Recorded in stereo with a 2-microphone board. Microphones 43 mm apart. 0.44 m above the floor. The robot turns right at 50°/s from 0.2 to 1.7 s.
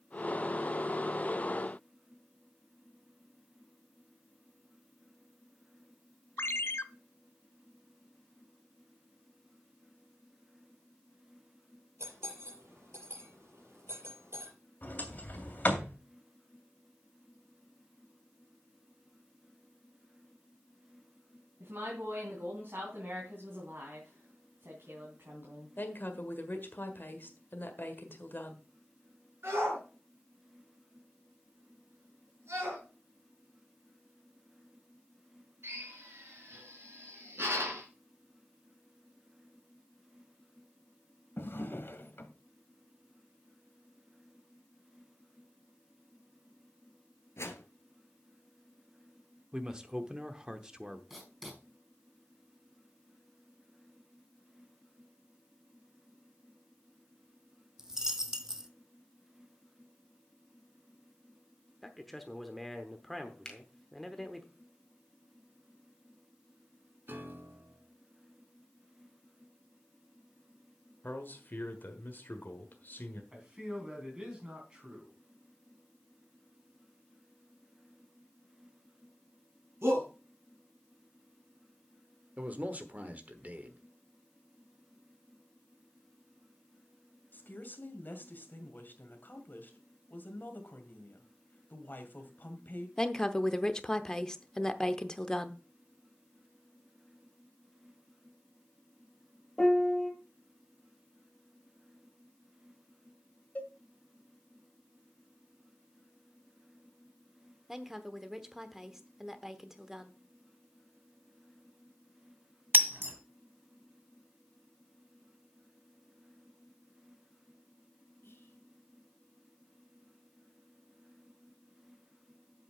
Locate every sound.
6.4 s a ringtone: 65° left (ahead or behind), 0.7 m
12.0 s cutlery clinking: 75° right (ahead or behind), 5.5 m
14.8 s a sliding door: 40° left (ahead or behind), 2.5 m
21.6 s a woman speaking: 60° right (ahead or behind), 3 m
25.8 s a woman speaking: 50° left (ahead or behind), 1.6 m
29.4 s a shout: 70° right (ahead or behind), 5.5 m
35.6 s a drill: 70° right (ahead or behind), 3.5 m
41.4 s a drawer: 55° left (ahead or behind), 1.1 m
47.4 s a whoosh: 80° left, 1.2 m
49.5 s a man speaking: 20° right (ahead or behind), 0.9 m
51.1 s writing: 5° right (ahead or behind), 5 m
57.8 s a dropped coin: 15° right (ahead or behind), 0.7 m
61.8 s a man speaking: 5° left (ahead or behind), 1.0 m
63.5 s a finger snap: 15° left (ahead or behind), 1.8 m
67.1 s a piano: 50° right (ahead or behind), 1.7 m
71.0 s a man speaking: 50° left (ahead or behind), 1.5 m
73.3 s a man speaking: 20° right (ahead or behind), 4 m
79.8 s a shout: 75° right (ahead or behind), 5 m
82.4 s a man speaking: 35° right (ahead or behind), 1.2 m
87.3 s a woman speaking: 45° left (ahead or behind), 2 m
93.0 s a woman speaking: 15° left (ahead or behind), 0.7 m
99.6 s a piano: 15° left (ahead or behind), 2.5 m
103.5 s a cowbell: 35° left (ahead or behind), 1.8 m
107.7 s a woman speaking: 10° right (ahead or behind), 1.1 m
112.7 s breaking glass: 45° right (ahead or behind), 1.8 m
118.2 s whispering: 65° left (ahead or behind), 2.5 m